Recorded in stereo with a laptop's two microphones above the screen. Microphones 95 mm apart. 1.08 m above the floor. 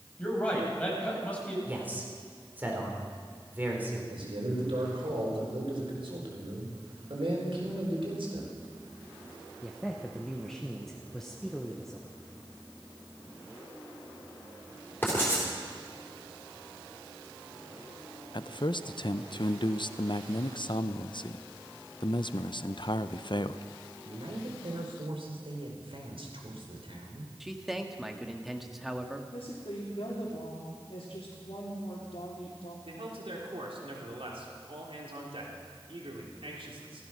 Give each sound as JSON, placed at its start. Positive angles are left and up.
{"t": 0.2, "sound": "a man speaking", "side_deg": 15, "distance_m": 5.5}
{"t": 1.6, "sound": "a man speaking", "side_deg": -20, "distance_m": 4.5}
{"t": 4.1, "sound": "a man speaking", "side_deg": -65, "distance_m": 4.0}
{"t": 9.6, "sound": "a man speaking", "side_deg": 5, "distance_m": 1.0}
{"t": 15.0, "sound": "writing", "side_deg": 20, "distance_m": 3.5}
{"t": 18.3, "sound": "a man speaking", "side_deg": 55, "distance_m": 0.5}
{"t": 24.0, "sound": "a man speaking", "side_deg": -70, "distance_m": 4.0}
{"t": 27.4, "sound": "a man speaking", "side_deg": 0, "distance_m": 1.7}
{"t": 29.3, "sound": "a woman speaking", "side_deg": 70, "distance_m": 3.0}
{"t": 32.9, "sound": "a man speaking", "side_deg": -75, "distance_m": 3.0}